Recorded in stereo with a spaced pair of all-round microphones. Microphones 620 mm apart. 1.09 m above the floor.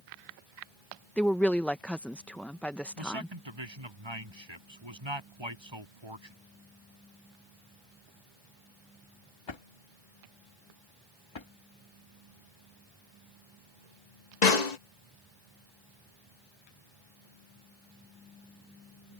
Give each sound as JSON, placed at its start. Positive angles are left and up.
{"t": 1.2, "sound": "a woman speaking", "side_deg": 0}
{"t": 3.0, "sound": "a man speaking", "side_deg": -40}
{"t": 9.5, "sound": "a drawer", "side_deg": 45}
{"t": 14.4, "sound": "a snare drum", "side_deg": 80}